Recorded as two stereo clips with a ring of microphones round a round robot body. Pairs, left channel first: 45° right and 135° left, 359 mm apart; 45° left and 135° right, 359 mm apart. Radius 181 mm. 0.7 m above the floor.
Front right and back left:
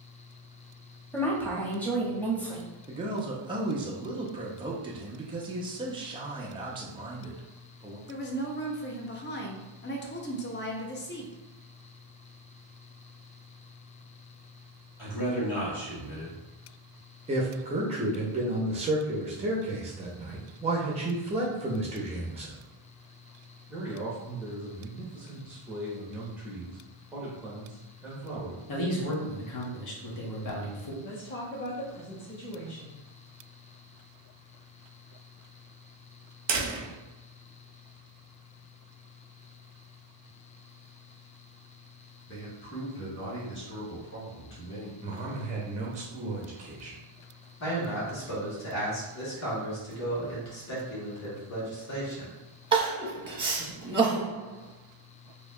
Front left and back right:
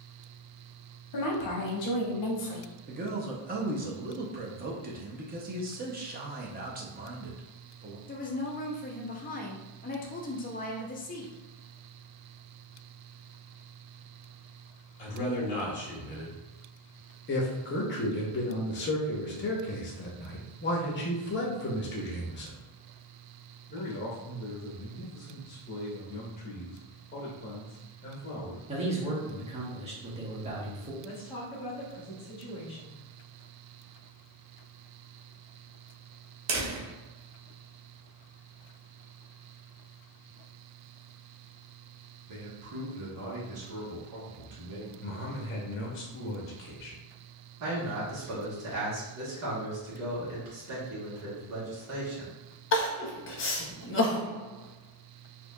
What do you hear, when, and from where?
1.1 s a woman speaking: 40° left, 1.0 m
2.9 s a man speaking: 165° right, 0.6 m
8.1 s a woman speaking: 5° right, 0.6 m
15.0 s a man speaking: 15° right, 1.8 m
17.3 s a man speaking: 75° left, 0.6 m
23.7 s a man speaking: 55° left, 0.8 m
28.7 s a man speaking: 65° right, 1.0 m
31.0 s a woman speaking: 20° right, 1.3 m
36.5 s a door slam: 170° left, 0.9 m
42.3 s a man speaking: 100° right, 1.4 m
45.0 s a man speaking: 75° left, 0.7 m
47.6 s a man speaking: 90° right, 1.4 m
52.7 s crying: 65° left, 1.0 m